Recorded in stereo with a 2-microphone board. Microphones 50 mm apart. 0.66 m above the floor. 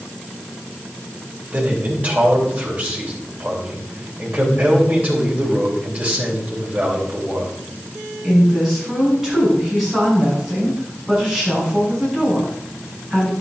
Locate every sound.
1.5 s a man speaking: 30° right (ahead or behind), 3.5 m
8.2 s a woman speaking: 5° right (ahead or behind), 6 m